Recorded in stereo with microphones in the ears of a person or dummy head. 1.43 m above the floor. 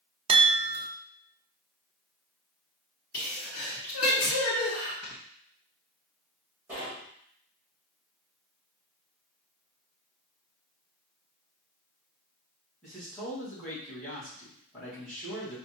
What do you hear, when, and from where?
0.3 s a chime: 35° right (ahead or behind), 0.5 m
3.1 s a sneeze: 75° left (ahead or behind), 1.2 m
5.0 s snoring: 40° left (ahead or behind), 1.0 m
6.7 s knocking: 10° right (ahead or behind), 2 m
12.8 s a man speaking: centre (ahead or behind), 2 m